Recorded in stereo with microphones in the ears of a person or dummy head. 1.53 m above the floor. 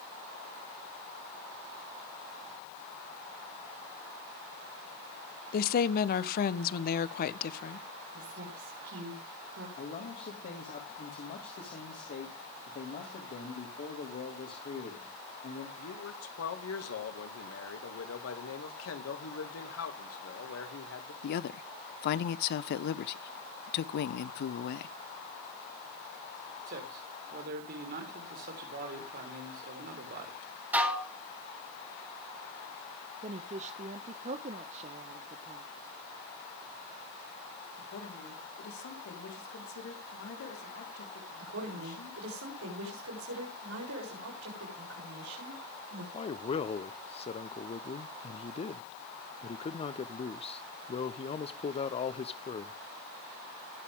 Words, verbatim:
They say men are friends when they are quite different. Allah shaped things up into much the same state that they must have been before the world was created. And when you were twelve years old when he married a widow by the name of Kendall who lived in Houghtonsville, where he had the... The other, finding itself at liberty, took wing and flew away. Six. Whether it be united to such a body by means of another body. Then he fished the empty coconut shell out of the pot. Accordingly, it is something which is considered neither as an object of Accordingly, it is something which is considered neither as an object of incarnation. If I will, said Uncle Wiggily, and he did. But he could not get loose, though he almost pulled out all his fur.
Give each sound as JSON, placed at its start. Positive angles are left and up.
{"t": 5.5, "sound": "a woman speaking", "side_deg": 50, "distance_m": 0.9}
{"t": 8.1, "sound": "a woman speaking", "side_deg": -80, "distance_m": 5.5}
{"t": 9.8, "sound": "a man speaking", "side_deg": 45, "distance_m": 2.5}
{"t": 15.8, "sound": "a man speaking", "side_deg": 80, "distance_m": 2.0}
{"t": 21.2, "sound": "a man speaking", "side_deg": 50, "distance_m": 0.6}
{"t": 26.7, "sound": "a man speaking", "side_deg": -50, "distance_m": 4.0}
{"t": 30.7, "sound": "dishes clattering", "side_deg": -10, "distance_m": 3.5}
{"t": 33.2, "sound": "a woman speaking", "side_deg": -35, "distance_m": 0.6}
{"t": 37.8, "sound": "a woman speaking", "side_deg": 65, "distance_m": 3.5}
{"t": 41.4, "sound": "a woman speaking", "side_deg": -75, "distance_m": 6.5}
{"t": 46.1, "sound": "a man speaking", "side_deg": 30, "distance_m": 0.7}